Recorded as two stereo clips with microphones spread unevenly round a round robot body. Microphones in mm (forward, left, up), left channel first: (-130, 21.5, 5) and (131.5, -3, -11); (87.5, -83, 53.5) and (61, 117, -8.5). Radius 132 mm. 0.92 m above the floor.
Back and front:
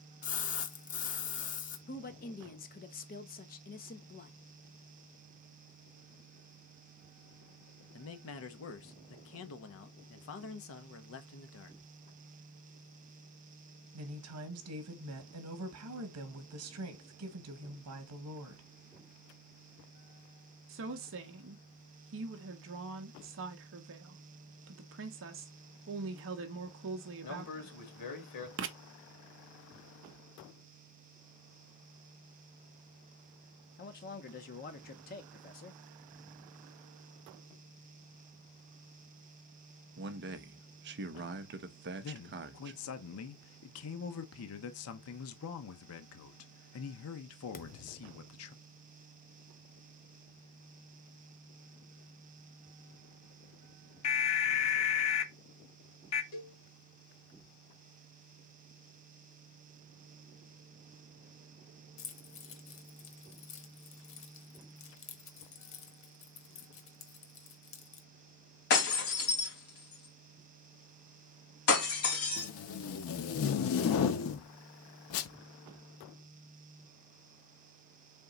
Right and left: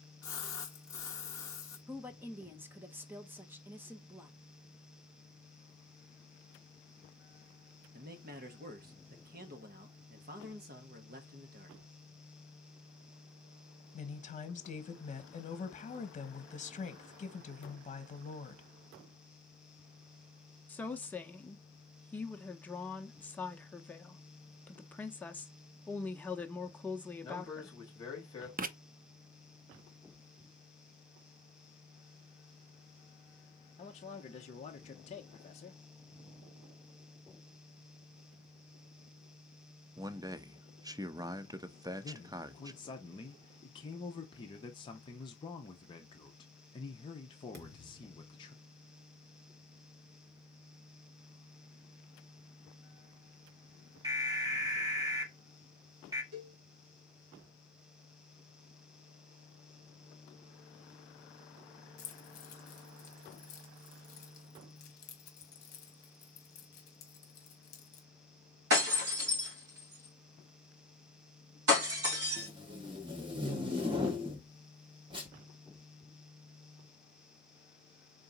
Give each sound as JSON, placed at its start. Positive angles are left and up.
{"t": 0.2, "sound": "a splash", "azimuth_deg": -140, "distance_m": 0.6}
{"t": 1.9, "sound": "a woman speaking", "azimuth_deg": 140, "distance_m": 0.8}
{"t": 7.9, "sound": "a man speaking", "azimuth_deg": 135, "distance_m": 0.8}
{"t": 13.9, "sound": "a woman speaking", "azimuth_deg": -20, "distance_m": 1.2}
{"t": 20.7, "sound": "a woman speaking", "azimuth_deg": 15, "distance_m": 0.6}
{"t": 27.2, "sound": "a man speaking", "azimuth_deg": -160, "distance_m": 2.0}
{"t": 28.6, "sound": "writing", "azimuth_deg": 40, "distance_m": 0.5}
{"t": 33.8, "sound": "a man speaking", "azimuth_deg": -150, "distance_m": 0.5}
{"t": 40.0, "sound": "a man speaking", "azimuth_deg": 35, "distance_m": 0.6}
{"t": 42.0, "sound": "a man speaking", "azimuth_deg": -160, "distance_m": 0.6}
{"t": 47.5, "sound": "a thud", "azimuth_deg": 150, "distance_m": 0.7}
{"t": 54.0, "sound": "an alarm", "azimuth_deg": 160, "distance_m": 0.9}
{"t": 56.3, "sound": "a cowbell", "azimuth_deg": 130, "distance_m": 2.0}
{"t": 62.0, "sound": "keys jangling", "azimuth_deg": -140, "distance_m": 1.2}
{"t": 68.7, "sound": "breaking glass", "azimuth_deg": 135, "distance_m": 2.5}
{"t": 72.4, "sound": "tape being pulled", "azimuth_deg": 180, "distance_m": 0.5}